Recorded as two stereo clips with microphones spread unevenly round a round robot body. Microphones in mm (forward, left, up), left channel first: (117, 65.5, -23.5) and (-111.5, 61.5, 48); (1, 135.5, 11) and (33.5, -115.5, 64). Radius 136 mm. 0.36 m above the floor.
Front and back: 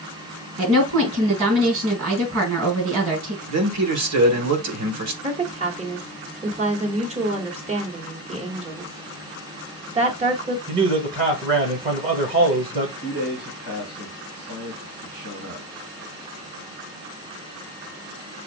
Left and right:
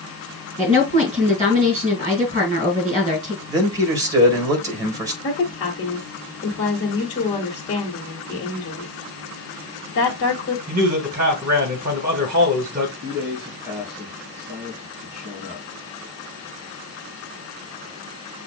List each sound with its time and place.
0.6 s a woman speaking: 150° right, 2.5 m
3.5 s a man speaking: 165° right, 1.7 m
5.2 s a woman speaking: 110° left, 1.5 m
10.7 s a man speaking: 140° right, 1.3 m
13.0 s a man speaking: 175° right, 3 m